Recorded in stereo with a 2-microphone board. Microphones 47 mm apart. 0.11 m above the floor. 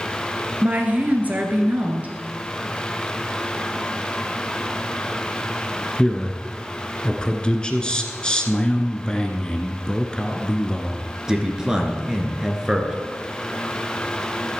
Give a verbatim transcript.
My hands are benumbed. Here, a prodigious slam-banging broke out below. Dippy plunged in head first.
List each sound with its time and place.
0.6 s a woman speaking: 40° right (ahead or behind), 1.9 m
6.0 s a man speaking: 15° left (ahead or behind), 1.2 m
11.3 s a man speaking: 15° right (ahead or behind), 1.9 m